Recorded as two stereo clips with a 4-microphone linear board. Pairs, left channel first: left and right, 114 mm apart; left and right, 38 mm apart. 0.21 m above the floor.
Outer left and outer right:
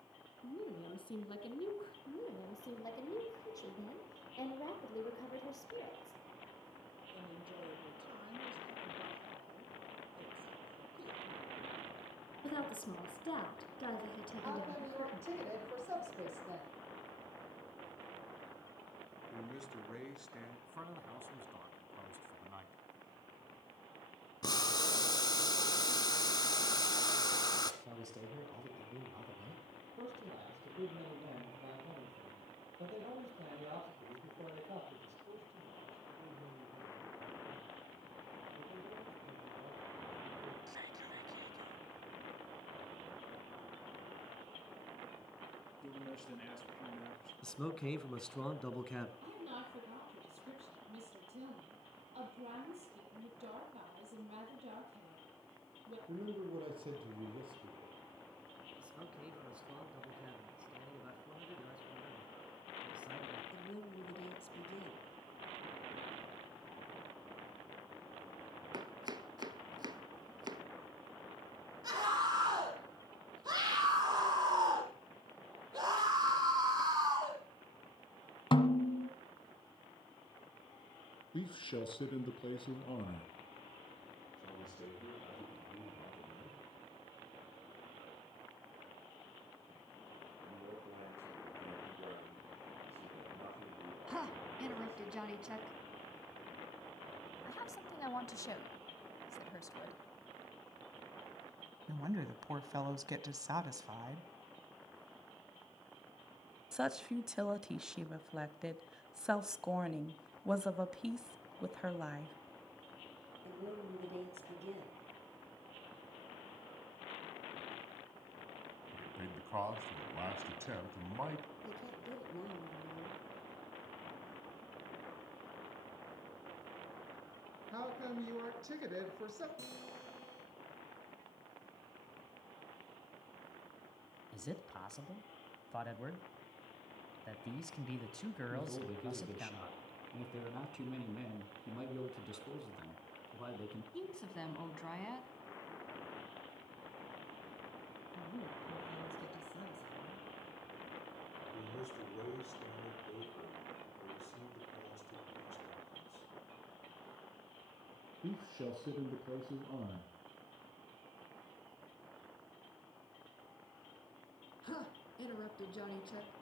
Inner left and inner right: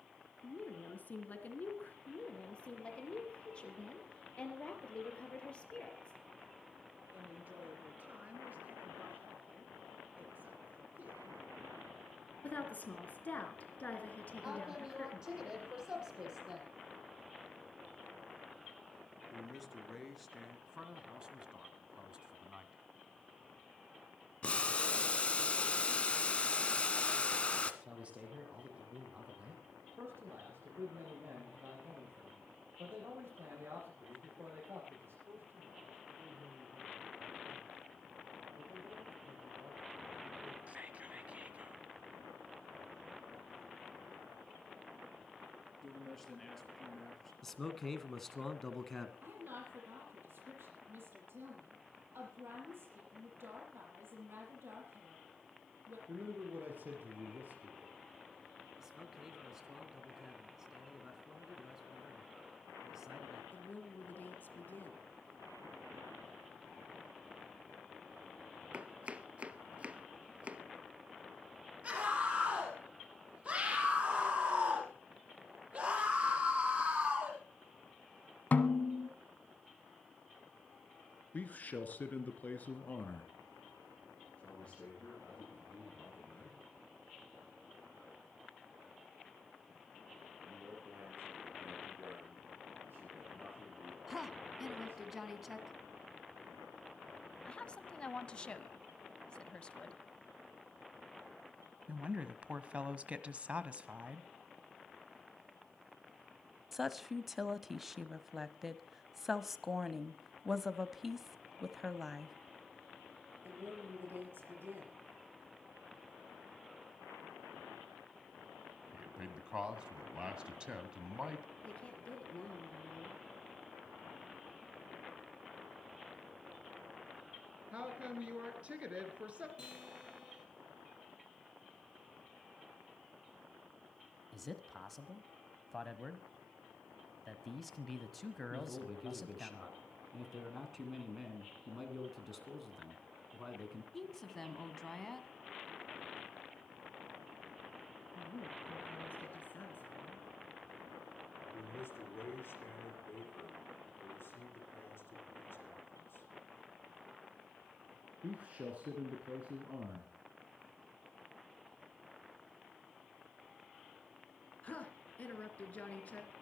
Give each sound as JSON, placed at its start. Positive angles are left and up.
{"t": 0.4, "sound": "a woman speaking", "side_deg": 50, "distance_m": 3.0}
{"t": 2.1, "sound": "a woman speaking", "side_deg": 30, "distance_m": 4.0}
{"t": 7.1, "sound": "a woman speaking", "side_deg": -50, "distance_m": 3.5}
{"t": 12.4, "sound": "a woman speaking", "side_deg": 45, "distance_m": 3.0}
{"t": 14.4, "sound": "a woman speaking", "side_deg": -20, "distance_m": 7.5}
{"t": 19.3, "sound": "a man speaking", "side_deg": -5, "distance_m": 2.5}
{"t": 20.7, "sound": "a man speaking", "side_deg": -20, "distance_m": 1.9}
{"t": 24.4, "sound": "boiling", "side_deg": 35, "distance_m": 1.7}
{"t": 27.8, "sound": "a man speaking", "side_deg": -30, "distance_m": 6.0}
{"t": 30.0, "sound": "a man speaking", "side_deg": -80, "distance_m": 9.5}
{"t": 35.3, "sound": "a man speaking", "side_deg": -70, "distance_m": 7.5}
{"t": 40.7, "sound": "whispering", "side_deg": -35, "distance_m": 1.7}
{"t": 45.8, "sound": "a man speaking", "side_deg": 5, "distance_m": 5.5}
{"t": 47.4, "sound": "a man speaking", "side_deg": 5, "distance_m": 1.7}
{"t": 49.2, "sound": "a woman speaking", "side_deg": -70, "distance_m": 7.5}
{"t": 56.1, "sound": "a man speaking", "side_deg": -50, "distance_m": 4.5}
{"t": 58.8, "sound": "a man speaking", "side_deg": -10, "distance_m": 3.0}
{"t": 63.5, "sound": "a woman speaking", "side_deg": 55, "distance_m": 1.9}
{"t": 68.7, "sound": "chopping", "side_deg": -35, "distance_m": 0.9}
{"t": 71.8, "sound": "a scream", "side_deg": -35, "distance_m": 6.5}
{"t": 78.5, "sound": "a snare drum", "side_deg": 45, "distance_m": 1.2}
{"t": 81.3, "sound": "a man speaking", "side_deg": 50, "distance_m": 2.5}
{"t": 84.4, "sound": "a man speaking", "side_deg": 35, "distance_m": 10.0}
{"t": 90.4, "sound": "a man speaking", "side_deg": -65, "distance_m": 5.0}
{"t": 94.1, "sound": "a woman speaking", "side_deg": -10, "distance_m": 1.8}
{"t": 97.5, "sound": "a woman speaking", "side_deg": 30, "distance_m": 1.0}
{"t": 101.9, "sound": "a woman speaking", "side_deg": -35, "distance_m": 1.1}
{"t": 106.7, "sound": "a woman speaking", "side_deg": -5, "distance_m": 1.0}
{"t": 113.4, "sound": "a woman speaking", "side_deg": -65, "distance_m": 5.5}
{"t": 118.9, "sound": "a man speaking", "side_deg": -25, "distance_m": 1.8}
{"t": 121.6, "sound": "a woman speaking", "side_deg": 30, "distance_m": 4.5}
{"t": 127.7, "sound": "a woman speaking", "side_deg": -30, "distance_m": 3.5}
{"t": 129.6, "sound": "a guitar", "side_deg": -25, "distance_m": 5.5}
{"t": 134.3, "sound": "a man speaking", "side_deg": 5, "distance_m": 1.0}
{"t": 138.5, "sound": "a man speaking", "side_deg": -5, "distance_m": 2.5}
{"t": 143.9, "sound": "a woman speaking", "side_deg": 10, "distance_m": 2.0}
{"t": 148.2, "sound": "a woman speaking", "side_deg": 60, "distance_m": 3.0}
{"t": 151.5, "sound": "a man speaking", "side_deg": 70, "distance_m": 6.0}
{"t": 158.2, "sound": "a man speaking", "side_deg": -35, "distance_m": 2.5}
{"t": 164.6, "sound": "a woman speaking", "side_deg": 45, "distance_m": 3.0}